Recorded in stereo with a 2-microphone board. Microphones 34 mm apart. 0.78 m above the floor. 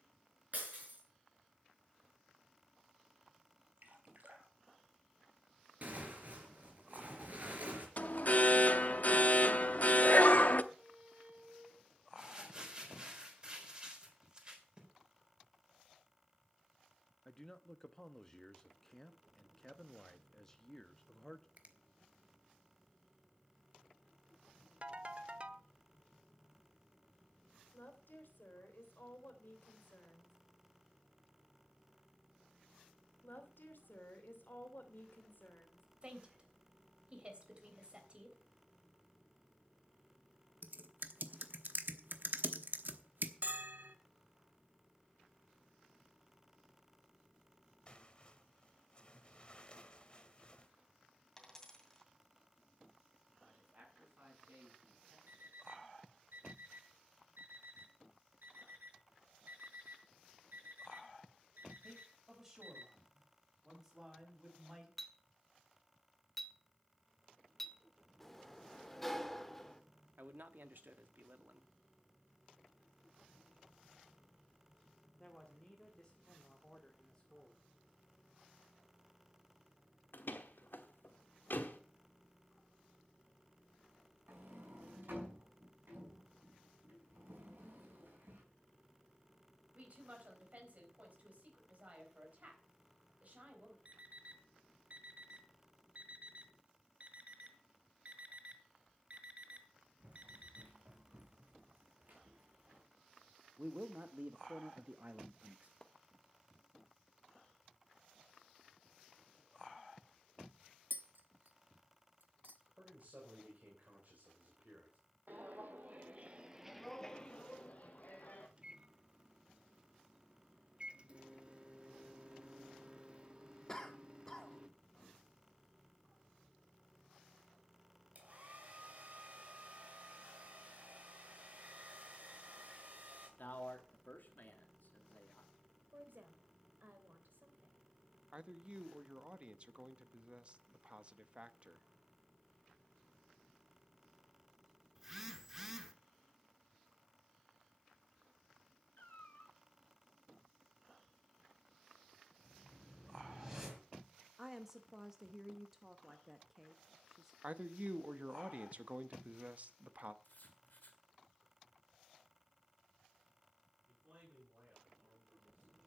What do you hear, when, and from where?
0.5 s breaking glass: 50° right (ahead or behind), 5.5 m
3.8 s dripping: 55° right (ahead or behind), 2.5 m
5.8 s tearing paper: 55° right (ahead or behind), 4 m
8.0 s an alarm: 50° left (ahead or behind), 0.7 m
10.7 s a squeak: 50° right (ahead or behind), 3 m
12.2 s crumpling: 25° right (ahead or behind), 4 m
17.2 s a man speaking: 15° left (ahead or behind), 0.7 m
21.6 s a finger snap: 45° right (ahead or behind), 1.4 m
24.8 s a ringtone: 40° right (ahead or behind), 0.7 m
27.7 s a woman speaking: 75° left (ahead or behind), 3 m
33.2 s a woman speaking: 75° left (ahead or behind), 3 m
36.0 s a woman speaking: 35° right (ahead or behind), 3 m
40.6 s typing on a keyboard: 70° right (ahead or behind), 1.0 m
43.4 s a bell: 60° right (ahead or behind), 1.0 m
47.9 s tearing paper: 30° left (ahead or behind), 1.3 m
51.4 s a dropped coin: 15° left (ahead or behind), 2 m
53.5 s a man speaking: 60° right (ahead or behind), 6.5 m
55.3 s an alarm clock: 80° right, 5.5 m
61.8 s a man speaking: 15° right (ahead or behind), 5 m
65.0 s a clink: 10° left (ahead or behind), 0.9 m
68.2 s a sliding door: 5° left (ahead or behind), 1.0 m
70.2 s a man speaking: 65° right (ahead or behind), 1.2 m
75.2 s a man speaking: 15° left (ahead or behind), 1.7 m
80.1 s a door slam: 80° left, 1.4 m
84.3 s a sliding door: 85° right, 5.5 m
89.7 s a woman speaking: 50° right (ahead or behind), 4.5 m
93.8 s an alarm clock: 45° right (ahead or behind), 1.6 m
100.0 s running footsteps: 40° right (ahead or behind), 2.5 m; by 102.9 s 60° right (ahead or behind), 4 m
103.6 s a man speaking: 45° right (ahead or behind), 0.7 m
105.8 s a splash: 25° left (ahead or behind), 0.9 m
110.9 s tapping: 70° right (ahead or behind), 1.2 m
112.8 s a man speaking: 50° right (ahead or behind), 4 m
115.3 s footsteps: 65° right (ahead or behind), 1.9 m; by 118.5 s 55° left (ahead or behind), 2.5 m
118.6 s a microwave: 35° right (ahead or behind), 0.8 m
123.7 s a cough: 20° left (ahead or behind), 1.7 m
128.2 s a hair dryer: 50° right (ahead or behind), 2.5 m
133.4 s a man speaking: 60° left (ahead or behind), 1.8 m
135.9 s a woman speaking: 75° right (ahead or behind), 3 m
138.3 s a man speaking: 35° right (ahead or behind), 0.7 m
144.9 s a phone buzzing: 10° right (ahead or behind), 1.1 m
149.0 s a cat meowing: 65° left (ahead or behind), 2.5 m
152.4 s a whoosh: 15° right (ahead or behind), 6.5 m
154.4 s a woman speaking: 10° right (ahead or behind), 0.8 m
157.4 s a man speaking: 45° right (ahead or behind), 0.9 m
160.2 s writing: 60° left (ahead or behind), 2 m
163.9 s a man speaking: 45° right (ahead or behind), 6.5 m